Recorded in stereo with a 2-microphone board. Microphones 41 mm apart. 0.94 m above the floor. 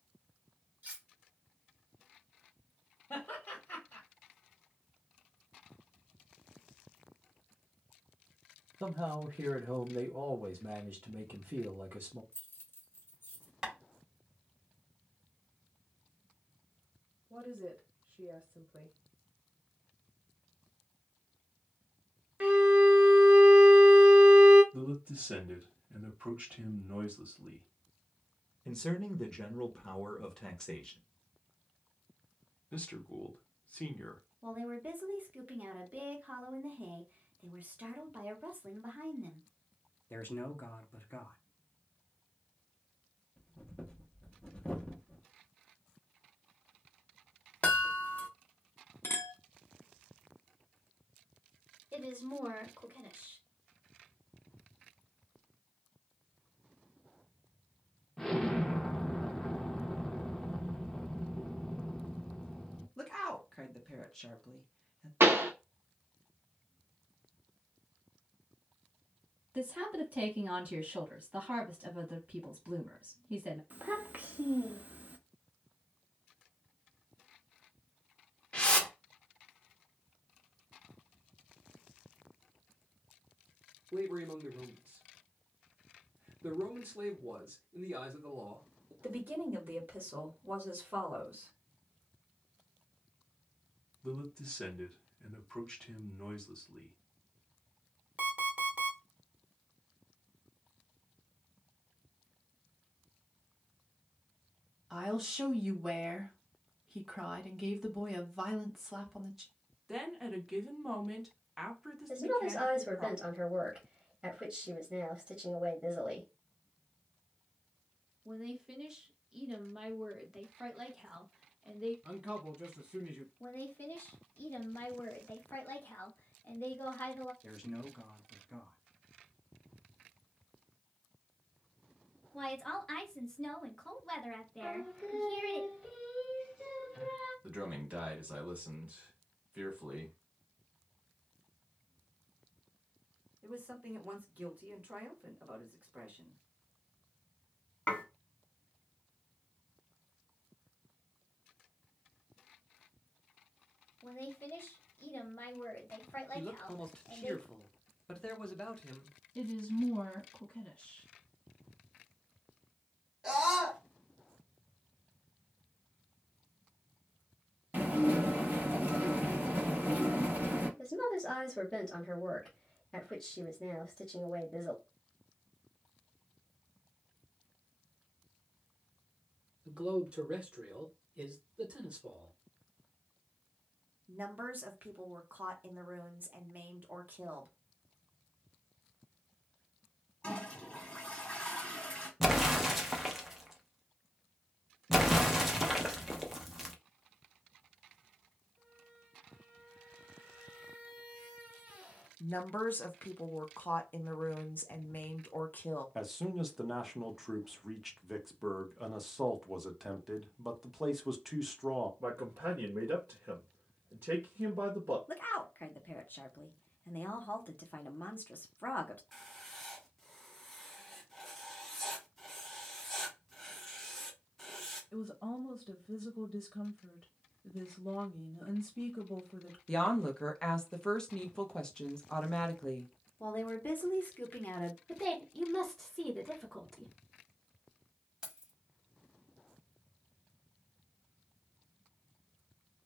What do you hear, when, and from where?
0.8 s cutlery clinking: 55° right (ahead or behind), 1.0 m
3.1 s laughter: 55° left (ahead or behind), 0.9 m
8.8 s a man speaking: 60° right (ahead or behind), 0.7 m
12.3 s keys jangling: 75° left (ahead or behind), 0.8 m
13.6 s tapping: 15° right (ahead or behind), 0.8 m
17.3 s a woman speaking: 40° right (ahead or behind), 1.2 m
22.4 s a violin: 35° right (ahead or behind), 0.6 m
24.7 s a man speaking: 40° right (ahead or behind), 1.2 m
28.6 s a man speaking: 15° left (ahead or behind), 0.7 m
32.7 s a man speaking: 35° left (ahead or behind), 0.6 m
34.4 s a woman speaking: 45° right (ahead or behind), 0.8 m
40.1 s a man speaking: 60° left (ahead or behind), 0.6 m
43.4 s breathing: 25° left (ahead or behind), 0.6 m
47.6 s a chime: 40° left (ahead or behind), 0.7 m
49.0 s a clink: 85° left, 0.6 m
51.9 s a woman speaking: 50° right (ahead or behind), 0.9 m
58.2 s an explosion: 10° left (ahead or behind), 0.5 m
63.0 s a woman speaking: 10° left (ahead or behind), 0.6 m
65.2 s a pop: 75° right (ahead or behind), 0.7 m
69.5 s a woman speaking: 40° right (ahead or behind), 1.4 m
73.7 s a child speaking: 45° right (ahead or behind), 0.6 m
78.5 s a whoosh: 30° left (ahead or behind), 0.7 m
83.9 s a man speaking: 50° right (ahead or behind), 0.7 m
89.0 s a woman speaking: 55° right (ahead or behind), 1.0 m
94.0 s a man speaking: 15° left (ahead or behind), 1.2 m
98.2 s an alarm clock: 40° right (ahead or behind), 1.0 m
104.9 s a woman speaking: centre (ahead or behind), 0.9 m
109.9 s a woman speaking: 5° right (ahead or behind), 0.8 m
112.1 s a woman speaking: 25° right (ahead or behind), 1.2 m
118.2 s a woman speaking: 15° right (ahead or behind), 0.6 m
122.0 s a man speaking: 25° right (ahead or behind), 1.3 m
123.4 s a woman speaking: 60° left (ahead or behind), 0.9 m
127.4 s a man speaking: 10° right (ahead or behind), 0.8 m
132.3 s a woman speaking: 10° left (ahead or behind), 0.7 m
134.6 s singing: 10° right (ahead or behind), 0.9 m
137.4 s a man speaking: 40° right (ahead or behind), 1.2 m
143.4 s a woman speaking: 40° right (ahead or behind), 0.9 m
147.9 s dishes clattering: 35° left (ahead or behind), 1.2 m
154.0 s a woman speaking: 70° left (ahead or behind), 0.9 m
156.3 s a man speaking: 20° left (ahead or behind), 0.5 m
159.3 s a woman speaking: 30° left (ahead or behind), 1.4 m
163.2 s a scream: 15° right (ahead or behind), 1.0 m
167.7 s dishes clattering: 55° right (ahead or behind), 1.2 m
170.8 s a woman speaking: 15° left (ahead or behind), 0.8 m
179.7 s a man speaking: 25° right (ahead or behind), 1.0 m
184.1 s a woman speaking: 45° right (ahead or behind), 0.8 m
190.2 s a toilet flushing: 30° left (ahead or behind), 1.3 m
192.2 s an explosion: 5° right (ahead or behind), 0.5 m
198.6 s a squeak: 30° right (ahead or behind), 1.3 m
202.2 s a woman speaking: 50° left (ahead or behind), 0.5 m
205.9 s a man speaking: 5° right (ahead or behind), 0.6 m
212.0 s a man speaking: 75° right (ahead or behind), 0.7 m
215.1 s a woman speaking: 50° left (ahead or behind), 0.6 m
219.1 s writing: 10° left (ahead or behind), 0.7 m
224.9 s a woman speaking: 5° right (ahead or behind), 0.7 m
229.7 s a woman speaking: 20° left (ahead or behind), 0.6 m
233.2 s a woman speaking: 50° left (ahead or behind), 0.8 m
234.9 s a woman speaking: 5° left (ahead or behind), 0.7 m
238.2 s keys jangling: 20° right (ahead or behind), 0.8 m